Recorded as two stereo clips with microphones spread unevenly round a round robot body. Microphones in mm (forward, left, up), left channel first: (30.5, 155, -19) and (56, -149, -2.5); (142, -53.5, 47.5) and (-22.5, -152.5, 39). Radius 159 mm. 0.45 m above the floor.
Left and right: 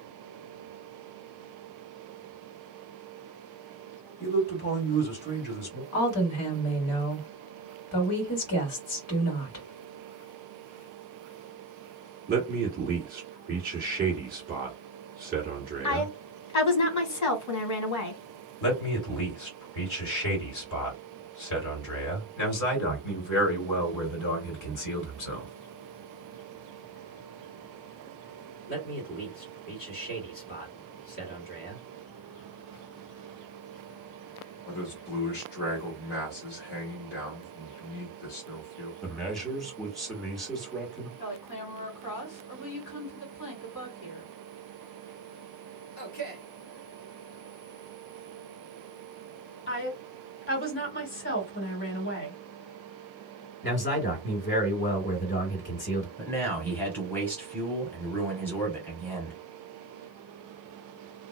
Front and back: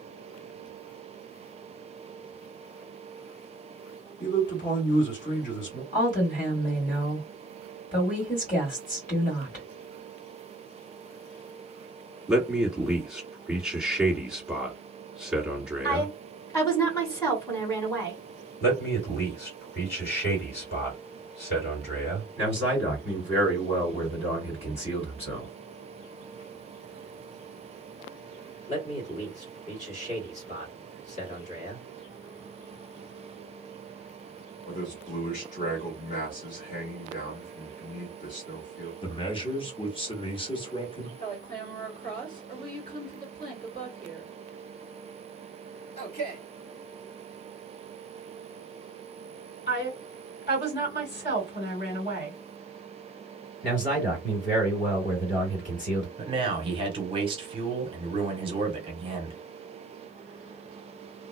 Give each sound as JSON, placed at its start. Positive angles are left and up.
{"t": 4.2, "sound": "a man speaking", "azimuth_deg": 45, "distance_m": 2.0}
{"t": 5.9, "sound": "a woman speaking", "azimuth_deg": 75, "distance_m": 1.6}
{"t": 12.3, "sound": "a man speaking", "azimuth_deg": -75, "distance_m": 1.3}
{"t": 15.8, "sound": "a woman speaking", "azimuth_deg": 105, "distance_m": 1.2}
{"t": 18.6, "sound": "a man speaking", "azimuth_deg": 60, "distance_m": 2.0}
{"t": 22.4, "sound": "a man speaking", "azimuth_deg": 90, "distance_m": 2.0}
{"t": 28.7, "sound": "a man speaking", "azimuth_deg": 65, "distance_m": 1.5}
{"t": 34.7, "sound": "a man speaking", "azimuth_deg": 75, "distance_m": 1.2}
{"t": 39.0, "sound": "a man speaking", "azimuth_deg": 15, "distance_m": 1.1}
{"t": 41.2, "sound": "a woman speaking", "azimuth_deg": 90, "distance_m": 1.7}
{"t": 46.0, "sound": "a man speaking", "azimuth_deg": 75, "distance_m": 1.4}
{"t": 49.7, "sound": "a woman speaking", "azimuth_deg": 50, "distance_m": 2.5}
{"t": 53.6, "sound": "a man speaking", "azimuth_deg": 45, "distance_m": 2.5}
{"t": 56.2, "sound": "a man speaking", "azimuth_deg": 170, "distance_m": 0.9}